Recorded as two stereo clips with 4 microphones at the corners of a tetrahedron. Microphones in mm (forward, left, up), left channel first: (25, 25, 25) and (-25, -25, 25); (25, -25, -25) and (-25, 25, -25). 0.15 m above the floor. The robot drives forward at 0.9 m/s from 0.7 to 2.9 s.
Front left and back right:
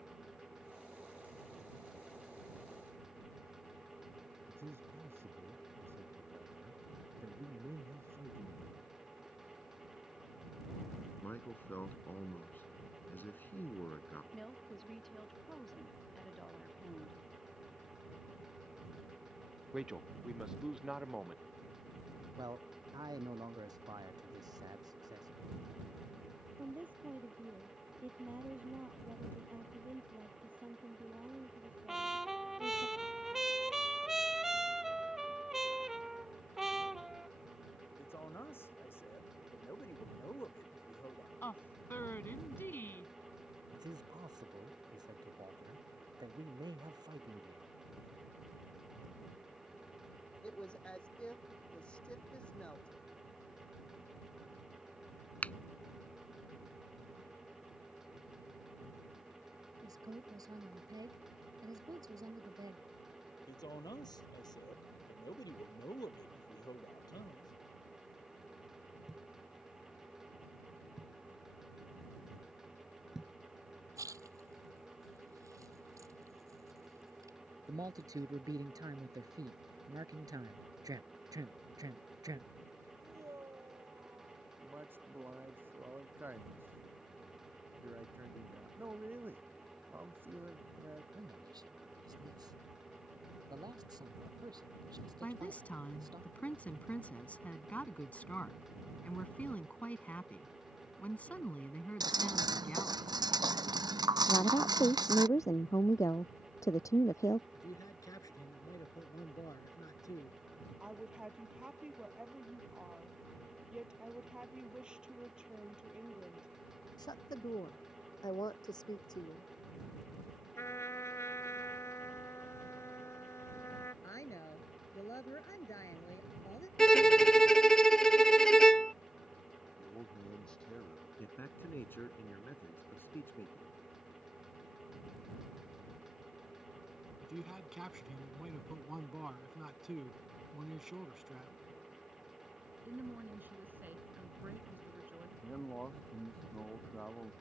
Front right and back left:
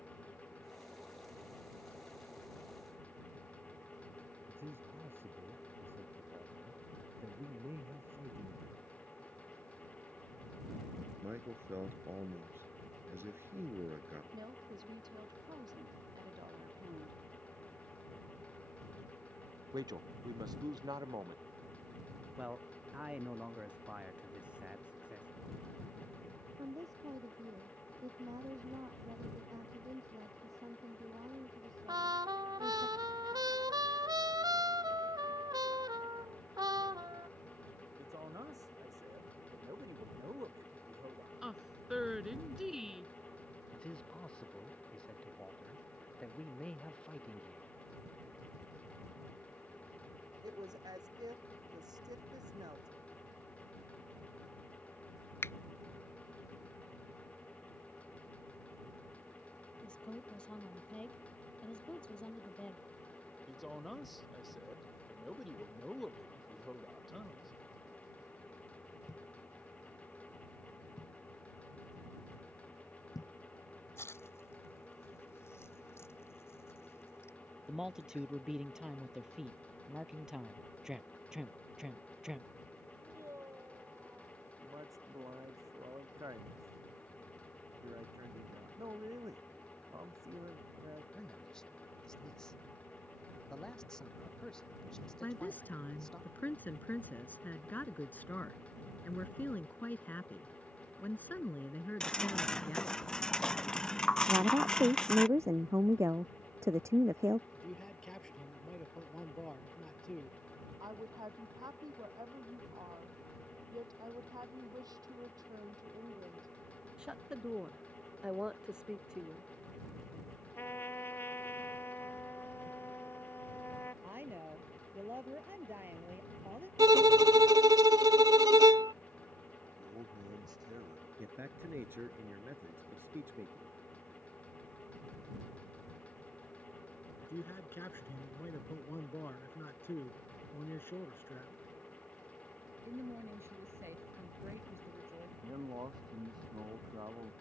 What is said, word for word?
It is possible, said the doctor, that we may have frightened him. Michael felt almost as if he were a god. Milk was retailed frozen at a dollar a pound. Rachel, we must lose not a moment. Well, I no longer aspire to his sad success. From this point of view, it matters not whether the act of intellect is something belonging to the soul or It's on us, I said, but nobody will know of it if we hold on. A third indeed. It is possible, he said to Walter, that we may have fighting here. It was as if the stiffness melted. His coat was hung on a peg, and his boots was under the bed. It's on us, I said, but nobody will know of it if we hold our tongues. The multitude were beating time with their feet, marking time. Tramp, tramp, tramp, tramp. Much obliged for all your kindness. Here I turned it down. No, really. I'm feeling that I never sneeze. The last summer, a person By this time, the prince and princess had got a good start and were feeling quite happy when suddenly they heard the sound of yelling. Roundabout Space, neighbors, and home we go, to the tune of Hail. If you had captured him, you might have put one bar, if not two. I would have you happy wherever you are, yet I would have you wish to return to England. Shut the door. I want to speak to you. I know. You love her undyingly. All the... the old man's terror. Get back to nature in your methods of speech making. If you had captured him, you might have put one bar, if not two, on your shoulder strap. In the morning she was safe, and great was the rejoicing. The in-laws didn't know travel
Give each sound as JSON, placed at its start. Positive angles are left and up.
{"t": 4.5, "sound": "a man speaking", "azimuth_deg": 180}
{"t": 11.2, "sound": "a man speaking", "azimuth_deg": 100}
{"t": 14.3, "sound": "a woman speaking", "azimuth_deg": 135}
{"t": 19.7, "sound": "a man speaking", "azimuth_deg": 145}
{"t": 22.4, "sound": "a man speaking", "azimuth_deg": -155}
{"t": 26.6, "sound": "a woman speaking", "azimuth_deg": 160}
{"t": 31.9, "sound": "a trumpet", "azimuth_deg": 145}
{"t": 38.0, "sound": "a man speaking", "azimuth_deg": 105}
{"t": 41.4, "sound": "a woman speaking", "azimuth_deg": 60}
{"t": 43.7, "sound": "a man speaking", "azimuth_deg": -120}
{"t": 50.4, "sound": "a woman speaking", "azimuth_deg": 120}
{"t": 55.4, "sound": "a finger snap", "azimuth_deg": -15}
{"t": 59.8, "sound": "a woman speaking", "azimuth_deg": -120}
{"t": 63.5, "sound": "a man speaking", "azimuth_deg": 45}
{"t": 69.1, "sound": "a thud", "azimuth_deg": -50}
{"t": 74.0, "sound": "a splash", "azimuth_deg": -95}
{"t": 77.7, "sound": "a man speaking", "azimuth_deg": -145}
{"t": 83.0, "sound": "a man speaking", "azimuth_deg": 180}
{"t": 84.6, "sound": "a man speaking", "azimuth_deg": 170}
{"t": 91.1, "sound": "a man speaking", "azimuth_deg": -125}
{"t": 95.2, "sound": "a woman speaking", "azimuth_deg": -5}
{"t": 102.0, "sound": "dripping", "azimuth_deg": -125}
{"t": 104.3, "sound": "a woman speaking", "azimuth_deg": 90}
{"t": 107.5, "sound": "a man speaking", "azimuth_deg": 30}
{"t": 110.8, "sound": "a woman speaking", "azimuth_deg": 150}
{"t": 117.0, "sound": "a woman speaking", "azimuth_deg": 55}
{"t": 120.6, "sound": "a trumpet", "azimuth_deg": 5}
{"t": 124.0, "sound": "a woman speaking", "azimuth_deg": 80}
{"t": 126.8, "sound": "a violin", "azimuth_deg": 130}
{"t": 129.8, "sound": "a man speaking", "azimuth_deg": 125}
{"t": 131.2, "sound": "a man speaking", "azimuth_deg": 95}
{"t": 137.2, "sound": "a man speaking", "azimuth_deg": -55}
{"t": 142.8, "sound": "a woman speaking", "azimuth_deg": 170}
{"t": 145.4, "sound": "a man speaking", "azimuth_deg": 125}